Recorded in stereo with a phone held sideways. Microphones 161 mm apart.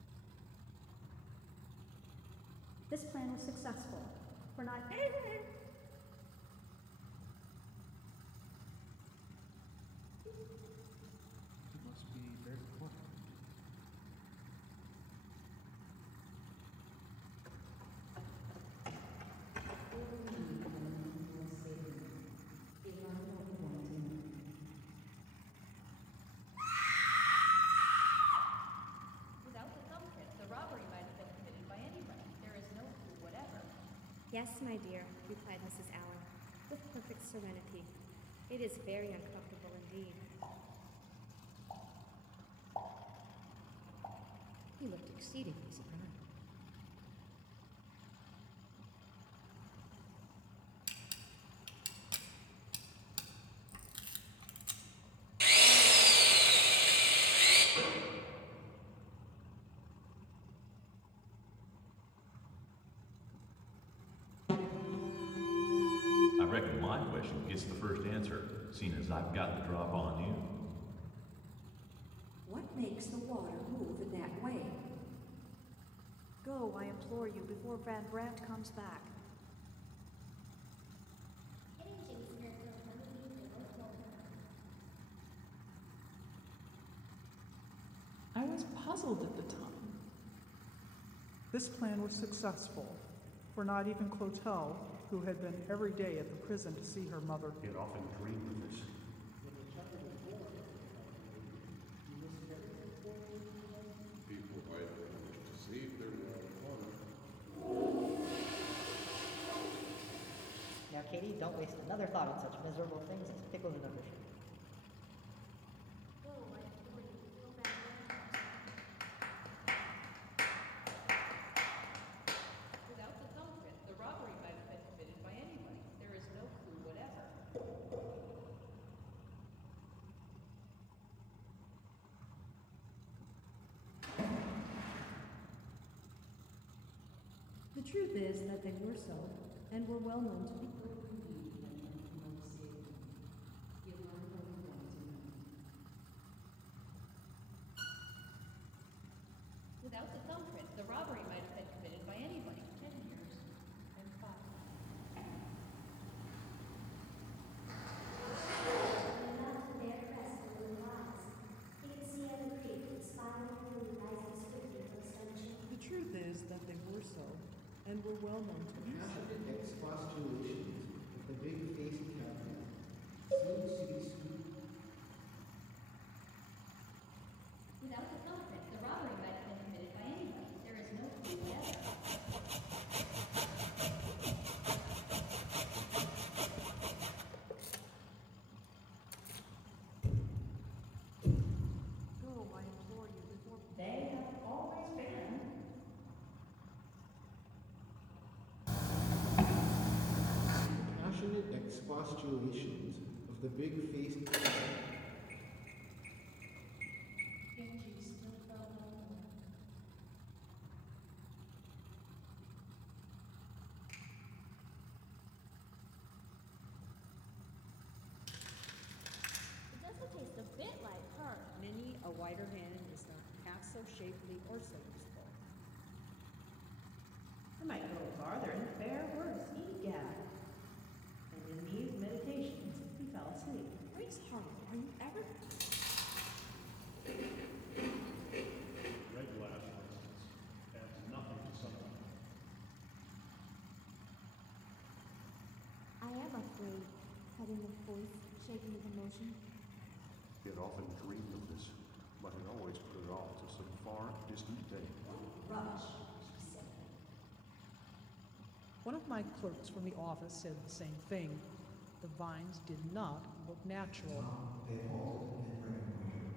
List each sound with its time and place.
2.9 s a woman speaking: 10° left (ahead or behind), 0.7 m
4.9 s laughter: 45° right (ahead or behind), 0.6 m
10.2 s a cowbell: 45° right (ahead or behind), 3.5 m
11.7 s a man speaking: 65° left (ahead or behind), 0.9 m
17.4 s running footsteps: 25° right (ahead or behind), 2.5 m; by 20.8 s 60° right (ahead or behind), 2.5 m
19.9 s a woman speaking: 80° right, 2 m
26.6 s a scream: 15° right (ahead or behind), 2 m
29.4 s a woman speaking: 10° left (ahead or behind), 1.5 m
34.3 s a woman speaking: 55° right (ahead or behind), 0.5 m
40.4 s a pop: 35° left (ahead or behind), 1.1 m
44.8 s a woman speaking: 60° right (ahead or behind), 0.5 m
50.9 s a camera shutter: 30° right (ahead or behind), 0.7 m
55.4 s a drill: 75° right (ahead or behind), 1.3 m
57.8 s a gunshot: 35° right (ahead or behind), 3.5 m
64.5 s an alarm: 40° left (ahead or behind), 1.1 m
66.4 s a man speaking: 5° right (ahead or behind), 1.9 m
72.5 s a woman speaking: 15° right (ahead or behind), 1.6 m
76.4 s a woman speaking: centre (ahead or behind), 0.9 m
81.8 s a woman speaking: 50° right (ahead or behind), 3.5 m
88.3 s a woman speaking: 30° right (ahead or behind), 0.9 m
91.5 s a woman speaking: 15° left (ahead or behind), 0.5 m
97.6 s a man speaking: 15° right (ahead or behind), 1.7 m
99.4 s a man speaking: 65° right (ahead or behind), 1.9 m
104.0 s a man speaking: 80° right, 1.5 m
107.5 s a toilet flushing: 15° right (ahead or behind), 2.5 m
110.9 s a man speaking: 40° left (ahead or behind), 0.9 m
116.2 s a woman speaking: 20° right (ahead or behind), 2.5 m
117.6 s a clap: 65° left (ahead or behind), 0.9 m
122.9 s a woman speaking: 60° right (ahead or behind), 1.8 m
127.5 s tapping: 75° right (ahead or behind), 5.5 m
134.0 s a splash: 70° right (ahead or behind), 3.5 m
137.8 s a woman speaking: 60° left (ahead or behind), 0.7 m
140.8 s a woman speaking: 80° right, 4 m
147.8 s a violin: 35° right (ahead or behind), 3 m
149.8 s a woman speaking: 55° right (ahead or behind), 1.2 m
152.8 s a woman speaking: 35° left (ahead or behind), 2 m
154.4 s a zipper: 15° right (ahead or behind), 3.5 m
159.1 s a woman speaking: 75° right (ahead or behind), 5.5 m
165.7 s a woman speaking: 55° right (ahead or behind), 0.6 m
168.8 s a man speaking: 75° right (ahead or behind), 3.5 m
173.3 s a cowbell: 25° left (ahead or behind), 1.4 m
177.8 s a woman speaking: 70° left (ahead or behind), 1.6 m
181.2 s sawing: 40° right (ahead or behind), 0.5 m
187.3 s keys jangling: 70° left (ahead or behind), 0.5 m
190.0 s a thud: 40° left (ahead or behind), 1.2 m
192.2 s a woman speaking: 5° left (ahead or behind), 1.1 m
193.7 s a woman speaking: 60° right (ahead or behind), 4.5 m
198.7 s a zipper: 20° left (ahead or behind), 1.2 m
200.8 s a man speaking: 45° right (ahead or behind), 1.2 m
204.3 s an alarm: 70° right (ahead or behind), 1.8 m
207.6 s a woman speaking: 65° right (ahead or behind), 3.5 m
213.9 s a finger snap: 55° right (ahead or behind), 2.0 m
218.3 s crumpling: 55° right (ahead or behind), 1.8 m
219.7 s a woman speaking: 30° right (ahead or behind), 0.8 m
221.6 s a woman speaking: 40° left (ahead or behind), 0.6 m
227.6 s a woman speaking: 5° right (ahead or behind), 1.2 m
233.9 s a woman speaking: 50° left (ahead or behind), 0.9 m
235.4 s chewing: 80° left, 1.3 m
239.1 s a man speaking: 10° left (ahead or behind), 1.3 m
246.0 s a woman speaking: 20° left (ahead or behind), 0.6 m
250.4 s a man speaking: 25° left (ahead or behind), 0.9 m
255.0 s a woman speaking: 25° left (ahead or behind), 4.5 m
258.9 s a woman speaking: centre (ahead or behind), 0.5 m
263.8 s a man speaking: 65° right (ahead or behind), 5 m